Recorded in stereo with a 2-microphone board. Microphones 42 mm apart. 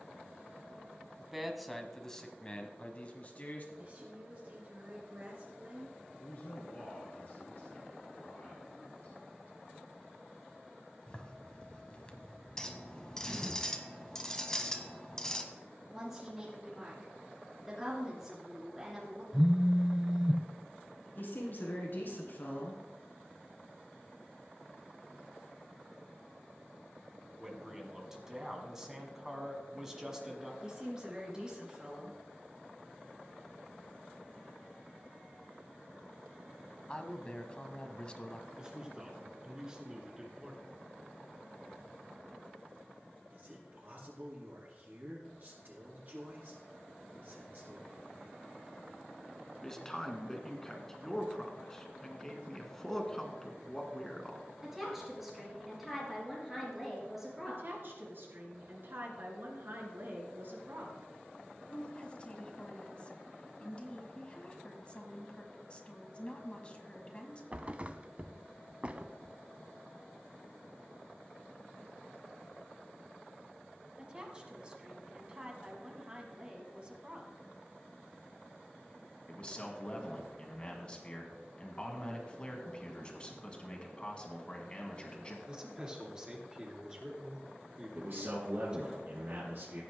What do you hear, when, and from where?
1.2 s a man speaking: 5° right (ahead or behind), 1.2 m; by 3.7 s 40° left (ahead or behind), 1.2 m
3.8 s a woman speaking: 40° right (ahead or behind), 2.5 m
6.2 s a man speaking: 45° left (ahead or behind), 2.5 m
11.1 s a zipper: 20° left (ahead or behind), 1.3 m
12.6 s a clink: 15° left (ahead or behind), 1.0 m
15.9 s a woman speaking: 15° right (ahead or behind), 2.5 m
19.3 s a phone buzzing: 10° right (ahead or behind), 0.7 m
21.2 s a woman speaking: 50° left (ahead or behind), 2.5 m
27.4 s a man speaking: 10° right (ahead or behind), 1.9 m
30.6 s a woman speaking: 20° right (ahead or behind), 3.5 m
36.9 s a man speaking: 20° left (ahead or behind), 1.1 m
38.6 s a man speaking: 20° right (ahead or behind), 2.5 m
43.3 s a man speaking: 50° right (ahead or behind), 4 m
49.6 s a man speaking: 10° left (ahead or behind), 1.7 m
54.6 s a woman speaking: 5° right (ahead or behind), 4.5 m
57.5 s a woman speaking: 60° right (ahead or behind), 3 m
61.7 s a woman speaking: 25° left (ahead or behind), 1.5 m
67.5 s a thud: 35° right (ahead or behind), 0.6 m
74.0 s a woman speaking: 25° right (ahead or behind), 1.8 m
79.3 s a man speaking: 25° left (ahead or behind), 2.0 m
85.5 s a man speaking: 20° right (ahead or behind), 3 m
88.0 s a man speaking: 60° right (ahead or behind), 3.5 m